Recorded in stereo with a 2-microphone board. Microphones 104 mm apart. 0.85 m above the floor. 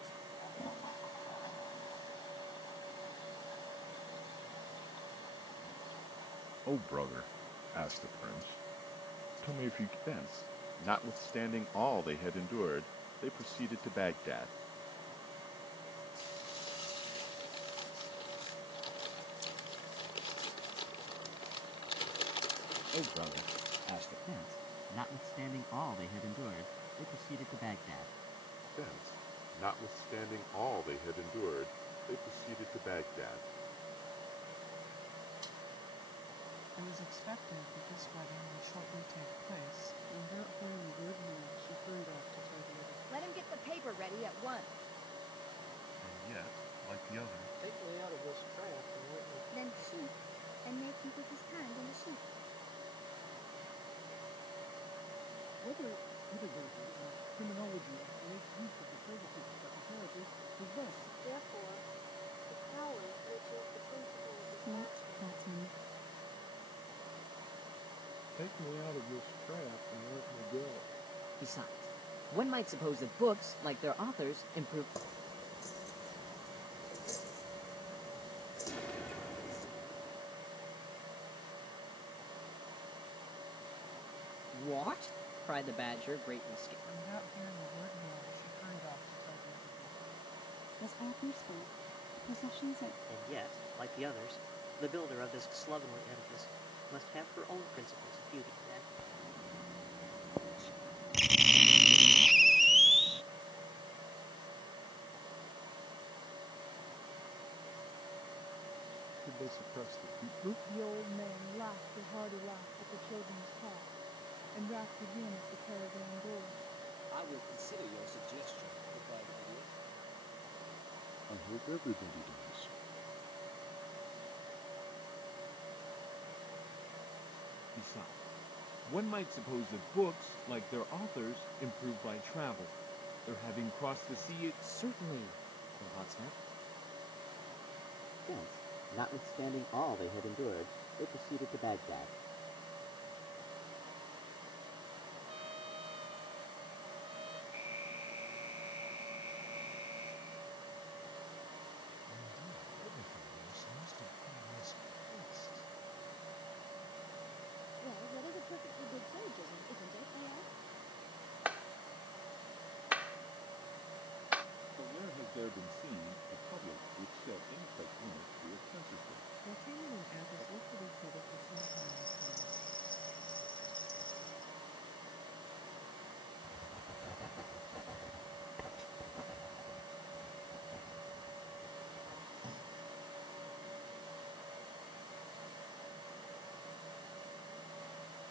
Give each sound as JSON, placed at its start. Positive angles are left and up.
{"t": 0.4, "sound": "a toilet flushing", "side_deg": 45}
{"t": 6.7, "sound": "a man speaking", "side_deg": -25}
{"t": 10.1, "sound": "a man speaking", "side_deg": 10}
{"t": 16.2, "sound": "dishes clattering", "side_deg": 55}
{"t": 22.9, "sound": "a man speaking", "side_deg": -65}
{"t": 24.3, "sound": "a man speaking", "side_deg": 0}
{"t": 28.8, "sound": "a man speaking", "side_deg": 25}
{"t": 35.4, "sound": "a snare drum", "side_deg": -45}
{"t": 36.8, "sound": "a woman speaking", "side_deg": -35}
{"t": 40.1, "sound": "a woman speaking", "side_deg": 45}
{"t": 43.1, "sound": "a woman speaking", "side_deg": -10}
{"t": 46.0, "sound": "a man speaking", "side_deg": 0}
{"t": 47.6, "sound": "a man speaking", "side_deg": -35}
{"t": 49.5, "sound": "a woman speaking", "side_deg": 30}
{"t": 55.6, "sound": "a man speaking", "side_deg": 30}
{"t": 61.2, "sound": "a woman speaking", "side_deg": 40}
{"t": 64.4, "sound": "a woman speaking", "side_deg": -50}
{"t": 68.4, "sound": "a man speaking", "side_deg": 30}
{"t": 71.4, "sound": "a man speaking", "side_deg": -30}
{"t": 75.0, "sound": "keys jangling", "side_deg": 35}
{"t": 78.7, "sound": "an explosion", "side_deg": 10}
{"t": 84.5, "sound": "a man speaking", "side_deg": 10}
{"t": 86.8, "sound": "a woman speaking", "side_deg": 25}
{"t": 90.8, "sound": "a woman speaking", "side_deg": 70}
{"t": 93.1, "sound": "a man speaking", "side_deg": 0}
{"t": 99.0, "sound": "writing", "side_deg": 0}
{"t": 109.3, "sound": "a man speaking", "side_deg": -30}
{"t": 110.7, "sound": "a woman speaking", "side_deg": -15}
{"t": 117.1, "sound": "a man speaking", "side_deg": -70}
{"t": 121.3, "sound": "a man speaking", "side_deg": 65}
{"t": 127.8, "sound": "a man speaking", "side_deg": 20}
{"t": 134.6, "sound": "a man speaking", "side_deg": 25}
{"t": 138.3, "sound": "a man speaking", "side_deg": 50}
{"t": 145.3, "sound": "a trumpet", "side_deg": -70}
{"t": 147.5, "sound": "an alarm", "side_deg": 70}
{"t": 152.1, "sound": "a man speaking", "side_deg": 35}
{"t": 157.8, "sound": "a woman speaking", "side_deg": 45}
{"t": 161.4, "sound": "a clap", "side_deg": -15}
{"t": 164.8, "sound": "a man speaking", "side_deg": -60}
{"t": 169.4, "sound": "a woman speaking", "side_deg": 25}
{"t": 171.6, "sound": "a bell", "side_deg": 50}
{"t": 176.4, "sound": "writing", "side_deg": -5}
{"t": 182.4, "sound": "a clunk", "side_deg": -50}